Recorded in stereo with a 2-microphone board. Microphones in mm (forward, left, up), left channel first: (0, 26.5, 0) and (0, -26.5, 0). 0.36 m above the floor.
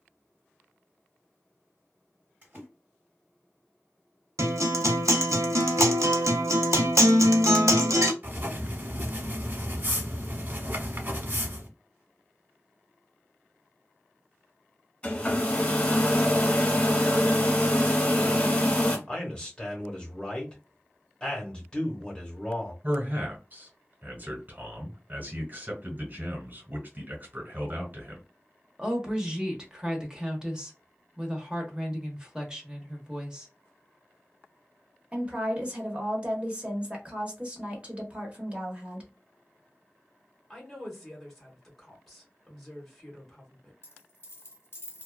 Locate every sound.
2.4 s a splash: 40° right (ahead or behind), 2 m
4.4 s a guitar: 90° right, 0.7 m
8.2 s writing: 45° right (ahead or behind), 1.0 m
15.0 s a hair dryer: 25° left (ahead or behind), 1.0 m
19.1 s a man speaking: 20° left (ahead or behind), 1.0 m
22.8 s a man speaking: 40° right (ahead or behind), 1.4 m
28.8 s a woman speaking: 15° right (ahead or behind), 0.9 m
35.1 s a woman speaking: 25° right (ahead or behind), 0.9 m
40.5 s a woman speaking: 5° left (ahead or behind), 1.2 m
43.8 s a dropped coin: 50° left (ahead or behind), 0.8 m